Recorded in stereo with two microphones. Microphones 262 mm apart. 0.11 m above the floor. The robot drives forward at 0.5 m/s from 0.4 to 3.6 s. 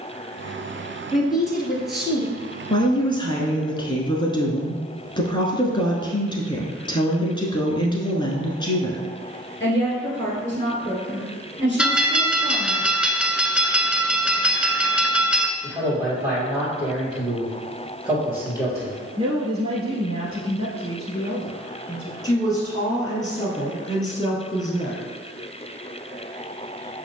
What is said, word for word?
Repeated with she. While he was hiding in the cave of Adullam, the prophet of God came to him, telling him to go into the land of Judah. And yet her heart was not broken, and she was still strong. She huddled by the fire, not daring to move, helpless and guilty. No, it is my duty now to conduct you to the elder. She was tall and supple and self-possessed.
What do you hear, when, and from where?
1.1 s a woman speaking: centre (ahead or behind), 2.5 m
2.7 s a woman speaking: 20° left (ahead or behind), 1.1 m; by 9.0 s 15° left (ahead or behind), 1.2 m
9.6 s a woman speaking: 20° left (ahead or behind), 1.7 m
11.8 s a bell: 5° right (ahead or behind), 0.7 m
15.6 s a man speaking: 20° right (ahead or behind), 2.5 m
19.2 s a woman speaking: 20° right (ahead or behind), 1.6 m
22.2 s a woman speaking: 15° left (ahead or behind), 2.5 m